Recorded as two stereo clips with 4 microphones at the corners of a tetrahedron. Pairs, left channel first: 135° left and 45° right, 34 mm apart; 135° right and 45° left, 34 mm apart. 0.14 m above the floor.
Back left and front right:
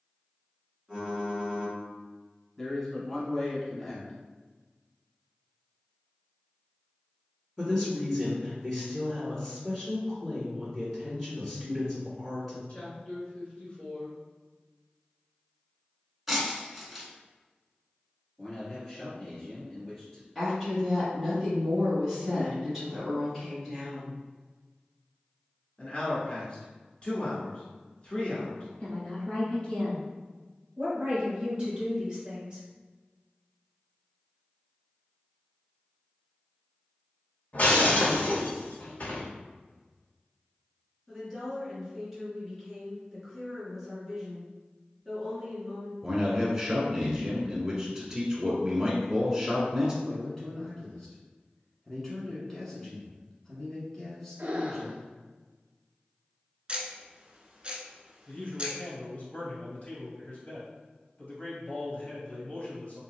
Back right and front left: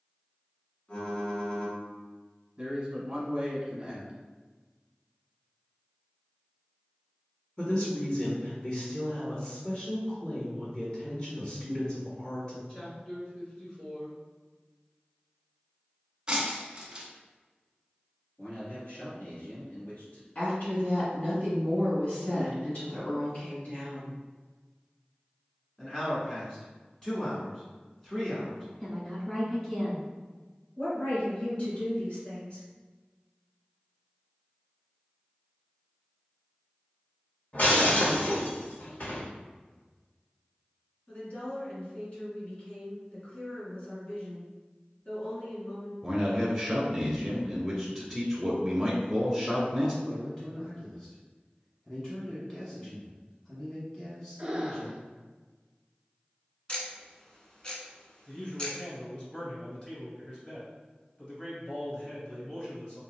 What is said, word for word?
There is but one way it can end. For this reason, they still have a special claim on the attention of students of art. Chapter fifty-four. Point I have shown Asian in which t- After that, nothing more was said until the Earl came down. An hour passed. Two hours. Three hours. Am I not right again? What right have you to do these things? The duller and fainter we became, the clearer was our vision, though only in moments. point I have shown Asian in which to teach what we might call sharpness. So I went to an oculist, and he turned a gas machine. I mean, a gas machine. The usual candle was burning on the table near his bed, but the great bald head lay motionless on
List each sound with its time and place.
0.9 s typing on a keyboard: 120° right, 1.9 m
2.6 s a man speaking: 65° left, 1.1 m
7.6 s a woman speaking: 135° right, 1.8 m
12.7 s a woman speaking: straight behind, 1.8 m
16.3 s breaking glass: 35° left, 0.9 m
18.4 s a man speaking: 145° right, 1.9 m
20.4 s a woman speaking: 130° right, 1.8 m
25.8 s a man speaking: 170° left, 1.4 m
28.8 s a woman speaking: 165° left, 1.4 m
30.8 s a woman speaking: 95° right, 1.8 m
37.5 s breaking glass: 175° right, 1.4 m
41.1 s a woman speaking: 125° right, 1.9 m
46.0 s a man speaking: 50° right, 1.1 m
50.0 s a man speaking: 160° right, 1.1 m
54.4 s breathing: 20° right, 0.5 m
56.7 s ticking: 85° right, 0.7 m
58.3 s a man speaking: 175° left, 1.8 m